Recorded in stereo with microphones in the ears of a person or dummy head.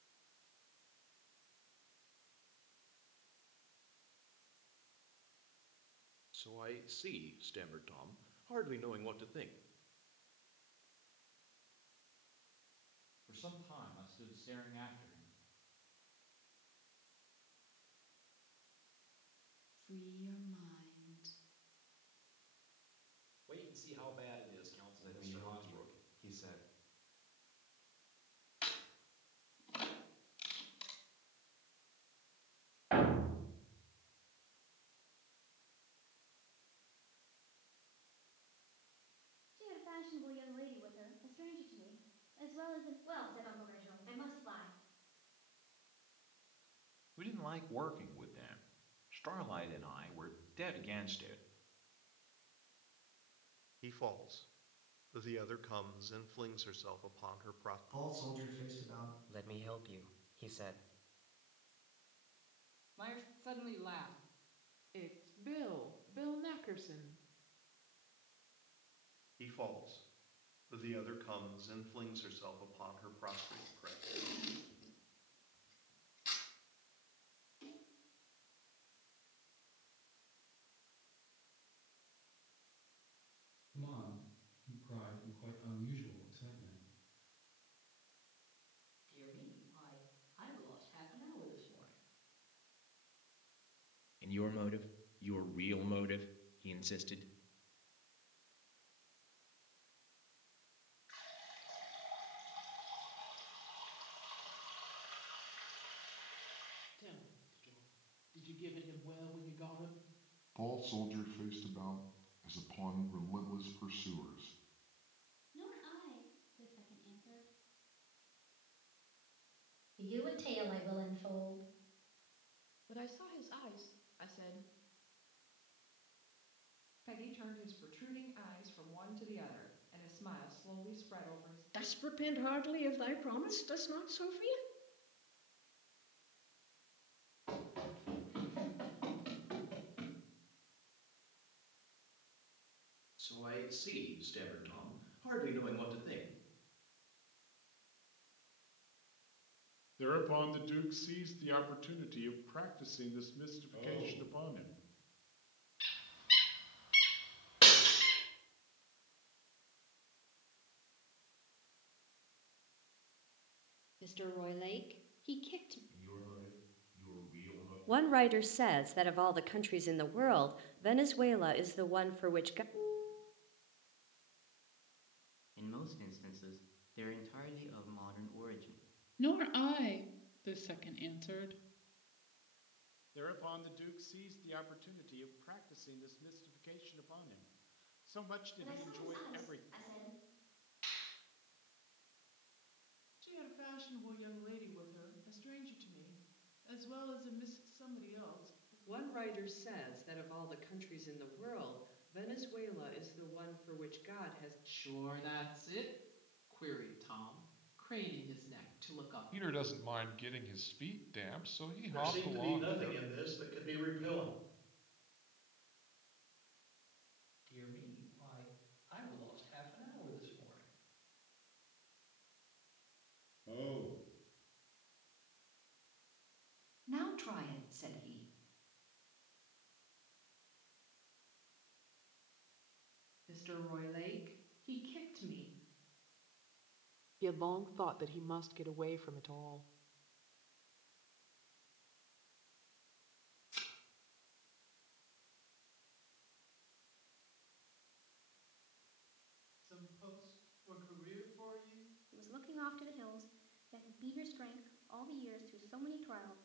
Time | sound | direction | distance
6.3 | a man speaking | 35° right (ahead or behind) | 0.6 m
13.3 | a man speaking | 15° left (ahead or behind) | 1.6 m
19.8 | a woman speaking | 70° left (ahead or behind) | 1.9 m
23.5 | a man speaking | 30° right (ahead or behind) | 2.5 m
25.0 | a man speaking | 20° left (ahead or behind) | 1.8 m
28.6 | a crack | 30° left (ahead or behind) | 2.5 m
32.9 | a thud | 10° right (ahead or behind) | 5 m
39.6 | a woman speaking | 20° right (ahead or behind) | 1.2 m
43.0 | a woman speaking | 10° left (ahead or behind) | 5.5 m
47.2 | a man speaking | 10° right (ahead or behind) | 1.2 m
53.8 | a man speaking | 70° right (ahead or behind) | 0.6 m
57.9 | a man speaking | 35° right (ahead or behind) | 6 m
59.3 | a man speaking | 5° right (ahead or behind) | 0.8 m
63.0 | a man speaking | 25° right (ahead or behind) | 1.8 m
64.9 | a woman speaking | 35° right (ahead or behind) | 0.8 m
69.4 | a man speaking | 10° right (ahead or behind) | 1.7 m
73.3 | tape being pulled | 45° left (ahead or behind) | 2.5 m
77.6 | a snare drum | 75° left (ahead or behind) | 7 m
83.7 | a man speaking | 35° left (ahead or behind) | 7 m
89.1 | a man speaking | 35° right (ahead or behind) | 6.5 m
94.2 | a man speaking | 60° left (ahead or behind) | 0.8 m
101.1 | a running tap | 65° left (ahead or behind) | 2.5 m
107.0 | a woman speaking | 55° left (ahead or behind) | 2 m
110.5 | a man speaking | 5° left (ahead or behind) | 1.2 m
115.5 | a woman speaking | 30° left (ahead or behind) | 2.5 m
120.0 | a woman speaking | 30° right (ahead or behind) | 4 m
122.9 | a woman speaking | 35° left (ahead or behind) | 0.9 m
127.0 | a woman speaking | 20° left (ahead or behind) | 1.5 m
131.7 | a woman speaking | 60° left (ahead or behind) | 1.4 m
137.5 | running footsteps | 5° right (ahead or behind) | 5 m
143.2 | a man speaking | 75° left (ahead or behind) | 4 m
150.0 | a man speaking | 55° left (ahead or behind) | 1.2 m
153.7 | a man speaking | 55° left (ahead or behind) | 3.5 m
155.8 | a bird | 60° left (ahead or behind) | 2 m
157.6 | breaking glass | 25° left (ahead or behind) | 1.8 m
164.0 | a woman speaking | 25° left (ahead or behind) | 1.0 m
165.9 | a man speaking | 35° right (ahead or behind) | 6 m
167.9 | a woman speaking | 40° right (ahead or behind) | 0.5 m
172.7 | a piano | 55° left (ahead or behind) | 0.9 m
175.6 | a man speaking | 65° left (ahead or behind) | 1.1 m
179.2 | a woman speaking | 45° left (ahead or behind) | 0.9 m
183.2 | a man speaking | 65° left (ahead or behind) | 0.9 m
188.6 | a woman speaking | centre (ahead or behind) | 7.5 m
190.8 | a finger snap | 5° left (ahead or behind) | 6 m
193.2 | a woman speaking | 75° left (ahead or behind) | 2 m
198.9 | a woman speaking | 50° left (ahead or behind) | 1.9 m
204.7 | a woman speaking | 20° left (ahead or behind) | 2 m
209.3 | a man speaking | 5° left (ahead or behind) | 1.0 m
211.9 | a man speaking | 5° right (ahead or behind) | 7.5 m
217.5 | a man speaking | 80° left | 7.5 m
223.5 | a man speaking | 30° left (ahead or behind) | 3.5 m
226.9 | a woman speaking | 10° right (ahead or behind) | 3 m
233.3 | a woman speaking | 20° right (ahead or behind) | 2.0 m
237.2 | a woman speaking | 20° right (ahead or behind) | 0.5 m
243.5 | a thud | 45° left (ahead or behind) | 1.5 m
249.6 | a man speaking | 15° right (ahead or behind) | 4.5 m
252.1 | a woman speaking | 30° right (ahead or behind) | 1.4 m